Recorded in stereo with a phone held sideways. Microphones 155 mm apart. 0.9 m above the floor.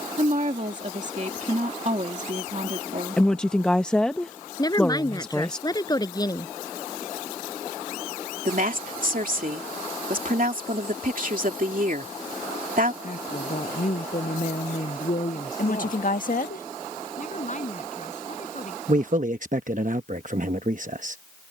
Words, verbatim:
The marvels of escape cannot always be accounted for. And what do you think I said? Never Lauren mind that dress. Let it go to Guinea. The Masked Circe was pronounced one of the pictures of the year. That after about you from a man named William. And what do you think I said? Never mind that dress. We fully expected an outbreak from him at recess.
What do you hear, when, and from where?
0.2 s a woman speaking: 50° right (ahead or behind)
3.2 s a woman speaking: 5° left (ahead or behind)
4.6 s a woman speaking: 25° left (ahead or behind)
8.4 s a woman speaking: 60° right (ahead or behind)
13.0 s a woman speaking: 50° left (ahead or behind)
15.6 s a woman speaking: 60° left (ahead or behind)
17.2 s a woman speaking: 50° left (ahead or behind)
18.9 s a man speaking: 60° right (ahead or behind)